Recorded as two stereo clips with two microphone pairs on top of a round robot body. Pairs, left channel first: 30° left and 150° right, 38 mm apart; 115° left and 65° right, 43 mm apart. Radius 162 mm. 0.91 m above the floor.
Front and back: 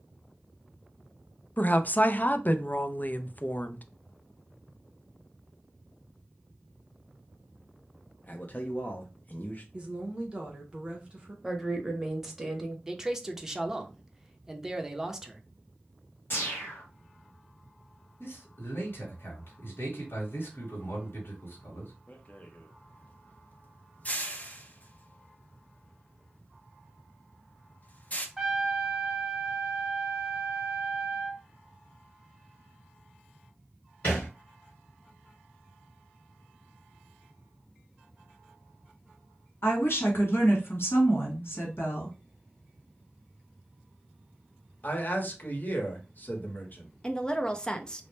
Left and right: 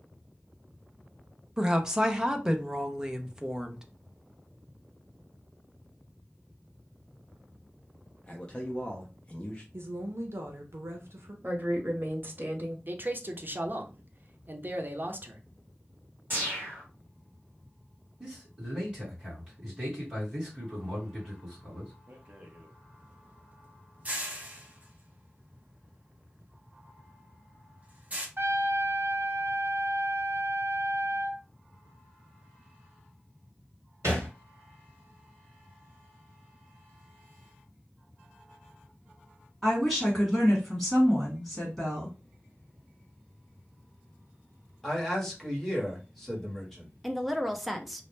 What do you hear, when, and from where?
1.6 s a woman speaking: 10° left, 0.5 m
8.2 s a man speaking: 60° left, 0.5 m
9.7 s a woman speaking: 85° right, 0.6 m
11.4 s a woman speaking: 65° right, 1.0 m
12.9 s a man speaking: 70° right, 0.7 m
16.3 s a whoosh: 10° right, 0.6 m
18.2 s a man speaking: 5° left, 1.2 m
22.1 s a rattle: 15° right, 0.7 m
28.4 s a trumpet: 65° right, 1.1 m
34.0 s a thud: 30° right, 0.7 m
39.6 s a woman speaking: 25° left, 1.4 m
44.8 s a man speaking: 35° left, 1.1 m
47.0 s a woman speaking: 35° left, 0.7 m